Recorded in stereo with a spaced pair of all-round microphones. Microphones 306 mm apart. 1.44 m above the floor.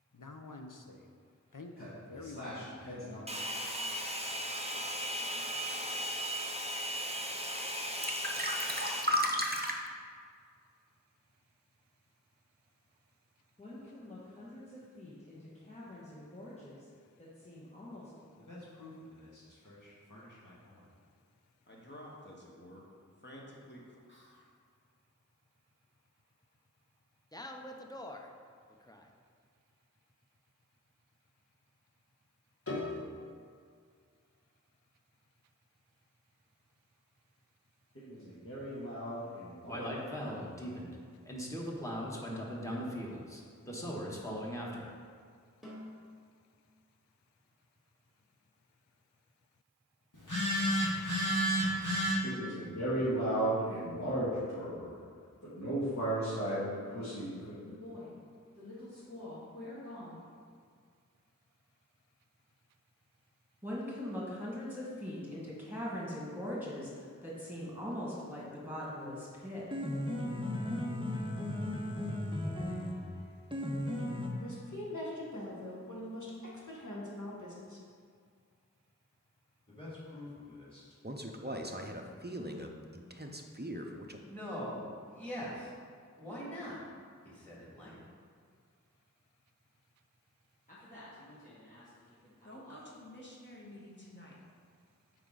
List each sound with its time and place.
0.1 s a man speaking: 85° left, 0.7 m
1.8 s a man speaking: 45° left (ahead or behind), 3 m
3.3 s a hair dryer: 20° right (ahead or behind), 0.6 m
8.0 s dripping: 30° right (ahead or behind), 0.6 m
13.6 s a woman speaking: 20° left (ahead or behind), 1.1 m
18.4 s a man speaking: 85° left, 1.9 m
21.7 s a man speaking: 35° left (ahead or behind), 1.0 m
24.1 s whispering: 40° left (ahead or behind), 1.5 m
27.3 s a man speaking: 15° left (ahead or behind), 0.6 m
32.7 s a piano: 45° left (ahead or behind), 1.0 m
38.0 s a man speaking: 40° left (ahead or behind), 1.3 m
39.7 s a man speaking: 10° left (ahead or behind), 1.2 m
45.6 s a snare drum: centre (ahead or behind), 1.7 m
50.1 s a phone buzzing: 85° left, 1.9 m
52.2 s a man speaking: 60° left (ahead or behind), 2 m
57.6 s a woman speaking: 50° left (ahead or behind), 2 m
63.6 s a woman speaking: 5° right (ahead or behind), 1.8 m
69.7 s a piano: 15° right (ahead or behind), 0.8 m
74.4 s a woman speaking: 70° left (ahead or behind), 1.5 m
79.7 s a man speaking: 15° left (ahead or behind), 2.5 m
81.0 s a man speaking: 30° right (ahead or behind), 0.6 m
84.3 s a man speaking: 5° left (ahead or behind), 2 m
90.7 s a man speaking: 25° left (ahead or behind), 1.4 m
92.5 s a woman speaking: 35° left (ahead or behind), 1.3 m